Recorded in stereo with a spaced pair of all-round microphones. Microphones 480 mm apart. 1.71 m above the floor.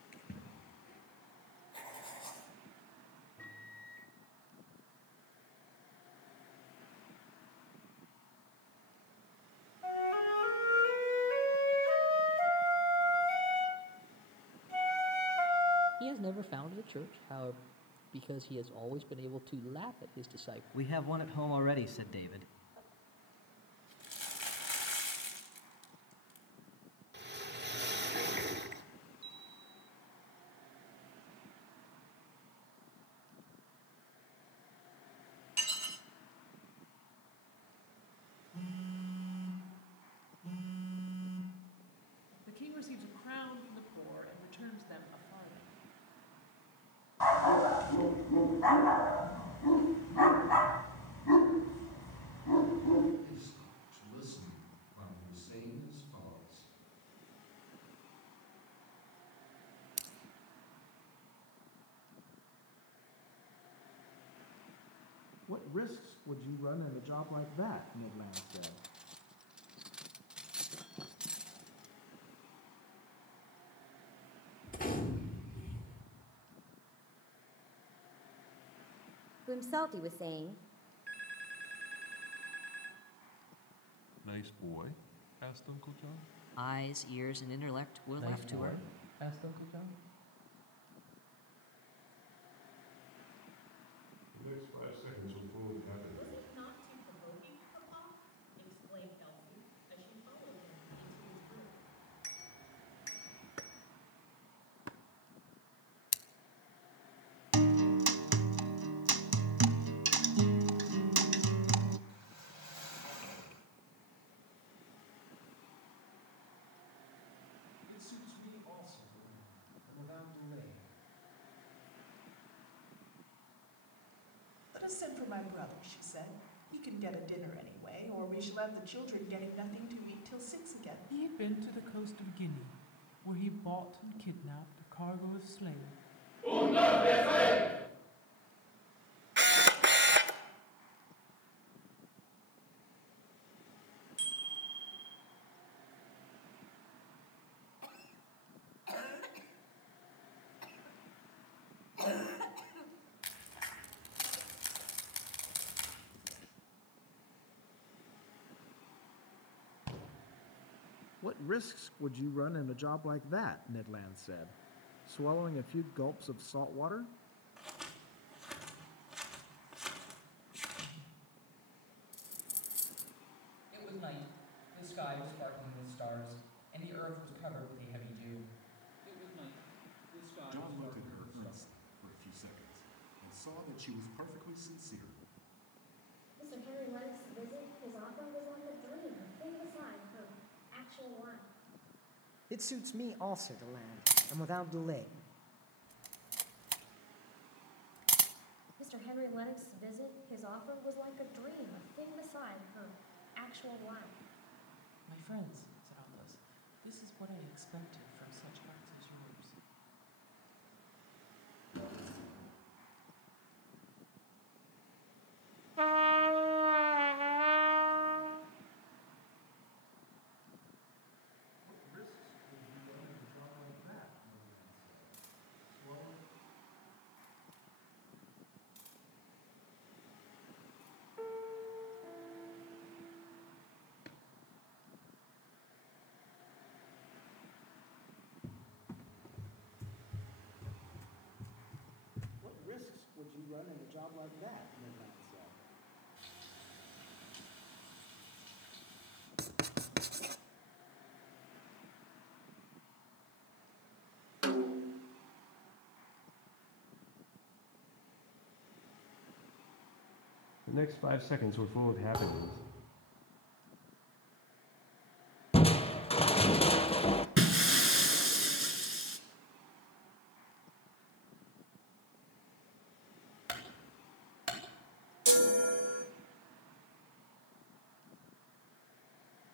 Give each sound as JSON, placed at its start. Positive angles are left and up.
{"t": 0.1, "sound": "a splash", "side_deg": 15, "distance_m": 7.5}
{"t": 1.7, "sound": "writing", "side_deg": 10, "distance_m": 8.5}
{"t": 3.4, "sound": "a microwave", "side_deg": 5, "distance_m": 3.5}
{"t": 9.8, "sound": "a flute", "side_deg": 75, "distance_m": 5.0}
{"t": 16.0, "sound": "a man speaking", "side_deg": -10, "distance_m": 0.8}
{"t": 20.7, "sound": "a man speaking", "side_deg": 50, "distance_m": 1.0}
{"t": 22.8, "sound": "crumpling", "side_deg": 65, "distance_m": 3.0}
{"t": 27.1, "sound": "a whoosh", "side_deg": -20, "distance_m": 1.6}
{"t": 29.2, "sound": "a chime", "side_deg": -20, "distance_m": 2.5}
{"t": 35.6, "sound": "dishes clattering", "side_deg": -35, "distance_m": 1.3}
{"t": 38.5, "sound": "a phone buzzing", "side_deg": 15, "distance_m": 8.0}
{"t": 42.5, "sound": "a woman speaking", "side_deg": 55, "distance_m": 4.0}
{"t": 47.2, "sound": "a dog barking", "side_deg": 50, "distance_m": 3.5}
{"t": 53.2, "sound": "a man speaking", "side_deg": 40, "distance_m": 9.0}
{"t": 60.0, "sound": "scissors", "side_deg": -50, "distance_m": 2.5}
{"t": 65.5, "sound": "a man speaking", "side_deg": 40, "distance_m": 1.3}
{"t": 68.3, "sound": "cutlery clinking", "side_deg": 0, "distance_m": 0.8}
{"t": 74.7, "sound": "a gunshot", "side_deg": 15, "distance_m": 1.8}
{"t": 79.5, "sound": "a woman speaking", "side_deg": -5, "distance_m": 1.4}
{"t": 81.1, "sound": "a phone ringing", "side_deg": -55, "distance_m": 3.0}
{"t": 84.2, "sound": "a man speaking", "side_deg": 55, "distance_m": 1.1}
{"t": 86.6, "sound": "a man speaking", "side_deg": 45, "distance_m": 0.8}
{"t": 88.2, "sound": "a man speaking", "side_deg": -80, "distance_m": 1.5}
{"t": 94.3, "sound": "a man speaking", "side_deg": -45, "distance_m": 5.5}
{"t": 96.1, "sound": "a woman speaking", "side_deg": 25, "distance_m": 10.0}
{"t": 100.9, "sound": "a bicycle bell", "side_deg": 60, "distance_m": 3.5}
{"t": 103.6, "sound": "chopping", "side_deg": -30, "distance_m": 0.9}
{"t": 106.1, "sound": "scissors", "side_deg": 50, "distance_m": 0.6}
{"t": 107.5, "sound": "a guitar", "side_deg": -50, "distance_m": 0.8}
{"t": 112.1, "sound": "a whoosh", "side_deg": 65, "distance_m": 5.5}
{"t": 117.9, "sound": "a man speaking", "side_deg": 80, "distance_m": 4.5}
{"t": 124.7, "sound": "a woman speaking", "side_deg": -75, "distance_m": 4.0}
{"t": 131.1, "sound": "a woman speaking", "side_deg": 70, "distance_m": 1.7}
{"t": 136.4, "sound": "a shout", "side_deg": 5, "distance_m": 2.5}
{"t": 139.4, "sound": "a camera shutter", "side_deg": -25, "distance_m": 0.9}
{"t": 144.2, "sound": "a bicycle bell", "side_deg": -25, "distance_m": 7.5}
{"t": 147.8, "sound": "a cough", "side_deg": 30, "distance_m": 2.5}
{"t": 153.2, "sound": "a crack", "side_deg": 60, "distance_m": 4.0}
{"t": 159.9, "sound": "a rattle", "side_deg": -55, "distance_m": 4.0}
{"t": 161.2, "sound": "a man speaking", "side_deg": 35, "distance_m": 0.5}
{"t": 167.6, "sound": "scissors", "side_deg": 0, "distance_m": 3.5}
{"t": 172.1, "sound": "a dropped coin", "side_deg": 40, "distance_m": 1.4}
{"t": 173.7, "sound": "a man speaking", "side_deg": -65, "distance_m": 8.0}
{"t": 179.1, "sound": "a man speaking", "side_deg": -15, "distance_m": 4.0}
{"t": 180.5, "sound": "a man speaking", "side_deg": -50, "distance_m": 3.0}
{"t": 186.4, "sound": "a woman speaking", "side_deg": -5, "distance_m": 6.5}
{"t": 192.5, "sound": "a man speaking", "side_deg": -5, "distance_m": 1.4}
{"t": 194.1, "sound": "a camera shutter", "side_deg": -45, "distance_m": 0.8}
{"t": 198.8, "sound": "a woman speaking", "side_deg": -90, "distance_m": 3.5}
{"t": 205.1, "sound": "a woman speaking", "side_deg": -75, "distance_m": 2.5}
{"t": 211.7, "sound": "a drawer", "side_deg": 25, "distance_m": 5.5}
{"t": 215.8, "sound": "a trumpet", "side_deg": -10, "distance_m": 1.0}
{"t": 221.6, "sound": "a man speaking", "side_deg": -35, "distance_m": 9.0}
{"t": 225.1, "sound": "a camera shutter", "side_deg": -50, "distance_m": 9.0}
{"t": 231.2, "sound": "a piano", "side_deg": -5, "distance_m": 2.5}
{"t": 234.1, "sound": "a drawer", "side_deg": 20, "distance_m": 2.0}
{"t": 238.4, "sound": "a cupboard door", "side_deg": 5, "distance_m": 1.5}
{"t": 242.4, "sound": "a man speaking", "side_deg": -15, "distance_m": 4.0}
{"t": 246.2, "sound": "frying", "side_deg": -25, "distance_m": 9.0}
{"t": 249.4, "sound": "writing", "side_deg": -20, "distance_m": 0.8}
{"t": 254.4, "sound": "a snare drum", "side_deg": -30, "distance_m": 1.5}
{"t": 260.7, "sound": "a man speaking", "side_deg": 50, "distance_m": 1.0}
{"t": 262.1, "sound": "a thud", "side_deg": -10, "distance_m": 1.5}
{"t": 265.5, "sound": "crushing", "side_deg": 15, "distance_m": 0.9}
{"t": 267.4, "sound": "breaking glass", "side_deg": -25, "distance_m": 2.0}
{"t": 273.5, "sound": "a clunk", "side_deg": -85, "distance_m": 4.5}
{"t": 275.2, "sound": "a chime", "side_deg": -60, "distance_m": 2.5}